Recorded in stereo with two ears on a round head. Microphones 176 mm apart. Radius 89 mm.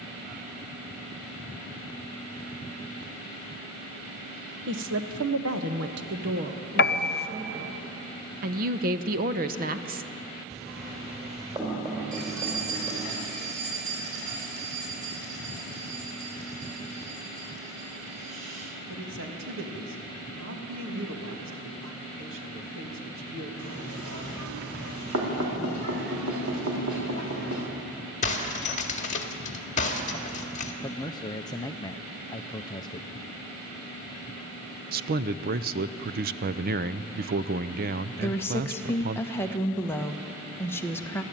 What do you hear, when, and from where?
4.7 s a woman speaking: 55° right (ahead or behind), 1.3 m; by 7.8 s 25° right (ahead or behind), 2.5 m
6.8 s a piano: 50° left (ahead or behind), 0.7 m
8.4 s a woman speaking: 45° right (ahead or behind), 0.9 m
10.5 s knocking: 30° right (ahead or behind), 5 m
12.1 s keys jangling: 40° right (ahead or behind), 8 m
18.9 s a man speaking: 75° right (ahead or behind), 3 m
23.6 s knocking: 80° right, 3.5 m
28.2 s breaking glass: 40° left (ahead or behind), 1.9 m
30.8 s a man speaking: 20° left (ahead or behind), 0.7 m
34.9 s a man speaking: 45° right (ahead or behind), 0.6 m
38.2 s a woman speaking: 10° left (ahead or behind), 1.3 m